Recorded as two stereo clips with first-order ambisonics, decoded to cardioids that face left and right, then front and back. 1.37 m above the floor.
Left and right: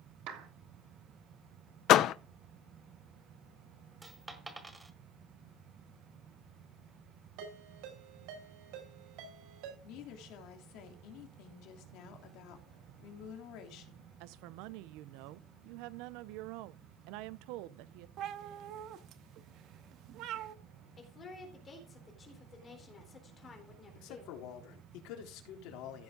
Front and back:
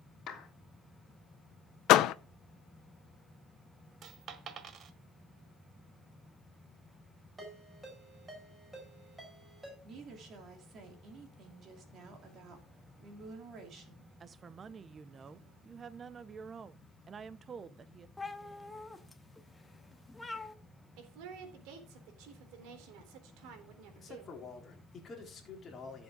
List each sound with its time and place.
0.3 s a clap: 55° right, 2.5 m
1.9 s a door slam: 40° left, 0.6 m
4.0 s a dropped coin: 165° right, 1.3 m
7.4 s a ringtone: 100° right, 5.5 m
9.8 s a woman speaking: 125° left, 3.5 m
14.2 s a woman speaking: 110° right, 0.6 m
18.2 s a cat meowing: 80° right, 0.9 m
21.0 s a woman speaking: 160° left, 3.5 m
23.9 s a man speaking: 70° left, 4 m